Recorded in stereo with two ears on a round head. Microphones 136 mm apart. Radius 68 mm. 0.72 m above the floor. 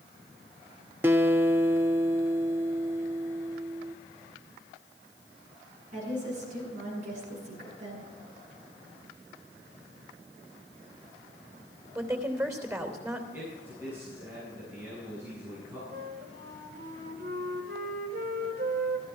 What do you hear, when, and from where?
1.0 s a guitar: 15° right (ahead or behind), 0.7 m
5.9 s a woman speaking: 50° right (ahead or behind), 8.5 m
11.9 s a woman speaking: 20° right (ahead or behind), 3 m
13.3 s a man speaking: 15° right (ahead or behind), 7.5 m
15.9 s a flute: 75° right (ahead or behind), 3 m